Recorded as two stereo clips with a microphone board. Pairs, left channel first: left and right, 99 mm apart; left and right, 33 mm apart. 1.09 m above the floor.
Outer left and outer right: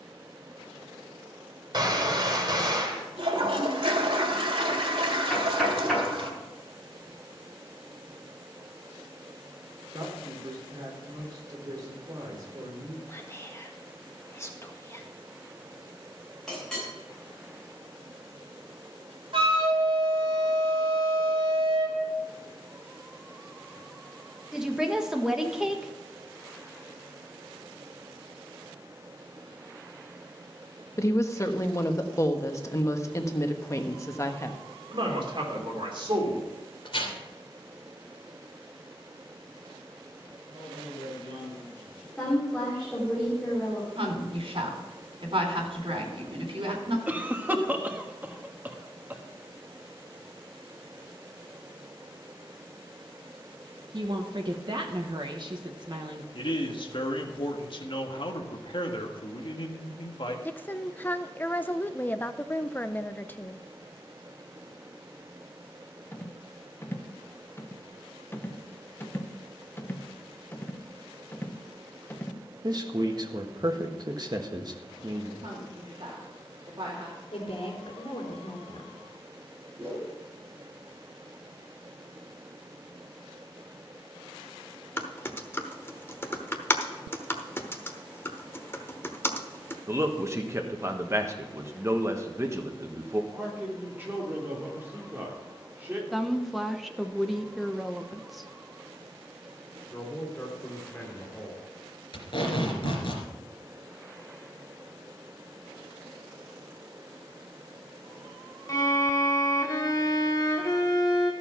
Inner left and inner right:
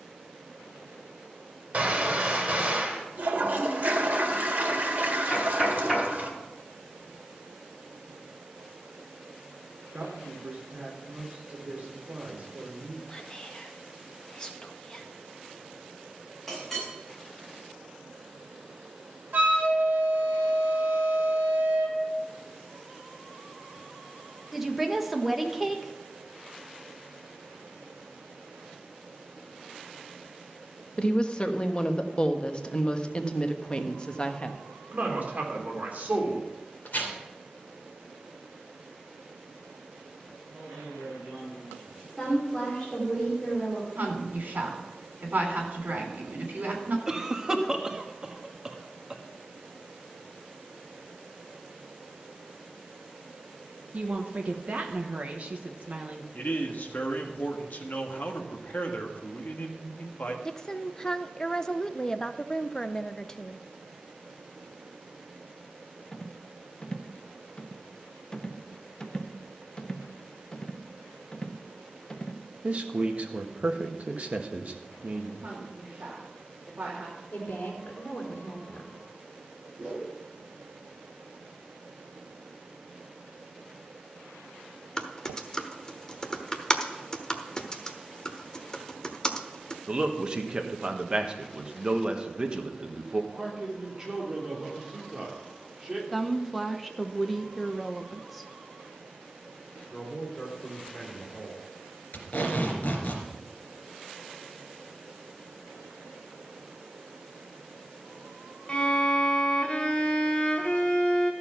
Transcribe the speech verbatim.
Shopkeepers packed most of their supplies for the week. Did you bring us some wedding cake? But he was certainly one of the oldest and most intimate acquaintances I had. But I must have that on my soul. Some flash the woody hero upon you shall, if I have to drag you, and if you act not... You won't forget that in a hurry, she said, smiling. It is very important to know how to prepare their food in an invite. Dixon hung irresolutely about the room for a minute or two. The squeaks were perfect successes. Mean. If I have to gag, but no one is known now. The look which he kept upon the basket was no less vigilant than before. Hearken, you children of Amasuka. Some flash of woody irrelevance. There are more dark-faced men in the hall.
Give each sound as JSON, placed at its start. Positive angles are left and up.
{"t": 1.7, "sound": "a gunshot", "side_deg": -50, "distance_m": 2.0}
{"t": 3.2, "sound": "a toilet flushing", "side_deg": -65, "distance_m": 1.6}
{"t": 5.3, "sound": "knocking", "side_deg": -5, "distance_m": 6.0}
{"t": 9.9, "sound": "a woman speaking", "side_deg": -40, "distance_m": 3.5}
{"t": 13.1, "sound": "whispering", "side_deg": 30, "distance_m": 1.8}
{"t": 16.5, "sound": "a clink", "side_deg": 5, "distance_m": 5.5}
{"t": 19.3, "sound": "a flute", "side_deg": -65, "distance_m": 3.0}
{"t": 24.5, "sound": "a woman speaking", "side_deg": -5, "distance_m": 1.4}
{"t": 31.0, "sound": "a woman speaking", "side_deg": 30, "distance_m": 1.1}
{"t": 34.9, "sound": "a man speaking", "side_deg": -55, "distance_m": 3.0}
{"t": 36.9, "sound": "tearing paper", "side_deg": 65, "distance_m": 3.0}
{"t": 40.5, "sound": "a man speaking", "side_deg": -45, "distance_m": 7.0}
{"t": 42.2, "sound": "a woman speaking", "side_deg": 10, "distance_m": 3.0}
{"t": 44.0, "sound": "a woman speaking", "side_deg": -70, "distance_m": 3.5}
{"t": 47.1, "sound": "a cough", "side_deg": -20, "distance_m": 1.5}
{"t": 53.9, "sound": "a woman speaking", "side_deg": -50, "distance_m": 1.1}
{"t": 56.4, "sound": "a man speaking", "side_deg": 60, "distance_m": 1.6}
{"t": 60.5, "sound": "a woman speaking", "side_deg": 20, "distance_m": 0.6}
{"t": 66.1, "sound": "a rattle", "side_deg": 20, "distance_m": 0.8}
{"t": 72.6, "sound": "a man speaking", "side_deg": -45, "distance_m": 1.4}
{"t": 75.4, "sound": "a woman speaking", "side_deg": -55, "distance_m": 2.5}
{"t": 77.3, "sound": "a woman speaking", "side_deg": 75, "distance_m": 4.5}
{"t": 79.8, "sound": "a whoosh", "side_deg": -25, "distance_m": 7.0}
{"t": 85.0, "sound": "typing on a keyboard", "side_deg": 25, "distance_m": 1.1}
{"t": 89.9, "sound": "a man speaking", "side_deg": -30, "distance_m": 1.4}
{"t": 93.3, "sound": "a man speaking", "side_deg": -20, "distance_m": 3.0}
{"t": 96.1, "sound": "a woman speaking", "side_deg": 0, "distance_m": 1.0}
{"t": 99.9, "sound": "a man speaking", "side_deg": 15, "distance_m": 2.5}
{"t": 102.1, "sound": "tape being pulled", "side_deg": 55, "distance_m": 3.0}
{"t": 108.7, "sound": "a violin", "side_deg": 35, "distance_m": 1.4}